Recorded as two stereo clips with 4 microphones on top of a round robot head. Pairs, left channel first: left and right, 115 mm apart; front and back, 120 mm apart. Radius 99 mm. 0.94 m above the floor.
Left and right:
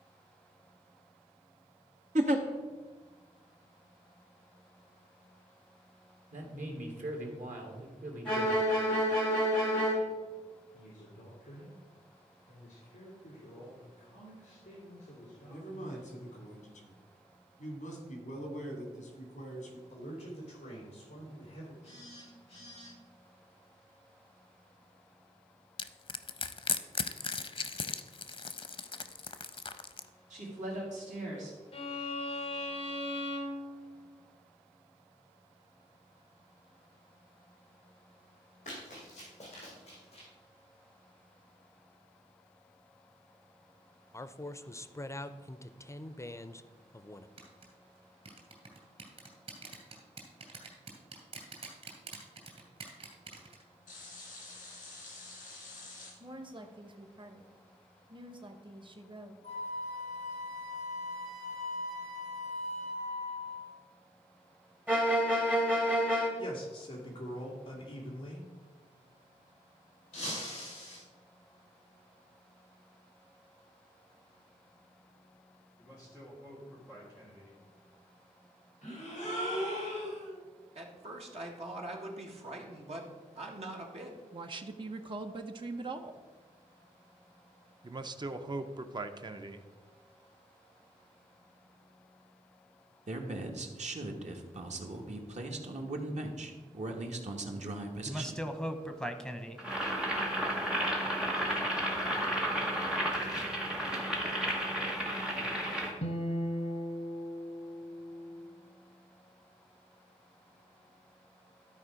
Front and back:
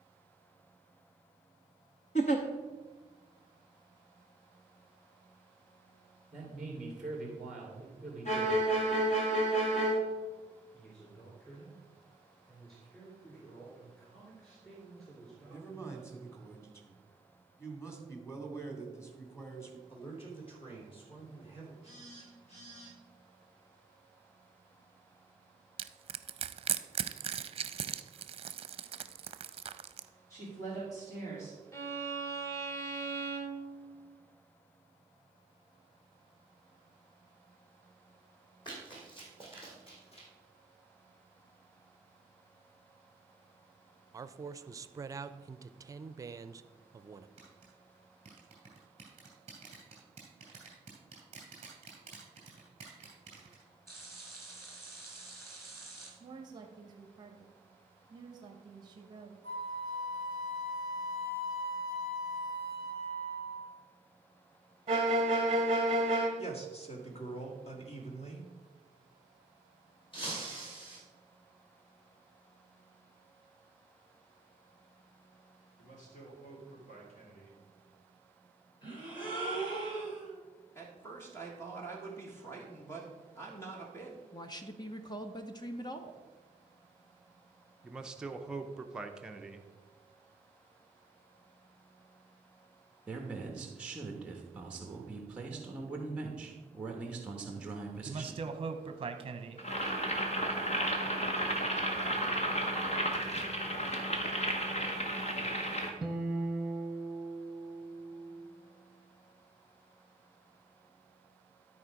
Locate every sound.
2.1 s a giggle: 50° right, 0.6 m
6.3 s a man speaking: 95° right, 1.9 m
8.2 s a violin: 10° left, 2 m
10.7 s a man speaking: 70° left, 3.5 m
15.5 s a man speaking: 65° left, 2.5 m
19.9 s a man speaking: 40° left, 3.5 m
21.8 s a phone buzzing: 30° left, 4.5 m
25.8 s crushing: 135° left, 0.5 m
30.3 s a woman speaking: 70° right, 2.5 m
31.7 s a violin: 65° left, 1.1 m
38.6 s running footsteps: 50° left, 3.5 m; by 40.3 s 30° left, 2.5 m
44.1 s a man speaking: 140° left, 0.5 m
47.4 s tapping: 125° right, 2.5 m
53.9 s frying: 70° left, 3 m
56.2 s a woman speaking: 130° right, 0.9 m
59.4 s a flute: 40° left, 2 m
64.9 s a violin: 155° right, 0.8 m
66.4 s a man speaking: 30° left, 1.7 m
70.1 s breaking glass: 45° left, 4.5 m
75.8 s a man speaking: 10° right, 2.5 m
78.8 s a gasp: 55° left, 3 m
80.8 s a man speaking: 70° right, 1.6 m
84.3 s a woman speaking: 50° right, 0.6 m
87.8 s a man speaking: 100° right, 0.6 m
93.1 s a man speaking: 100° right, 1.2 m
98.0 s a man speaking: 175° left, 0.7 m
99.6 s boiling: 10° right, 1.1 m
106.0 s a guitar: 95° left, 1.0 m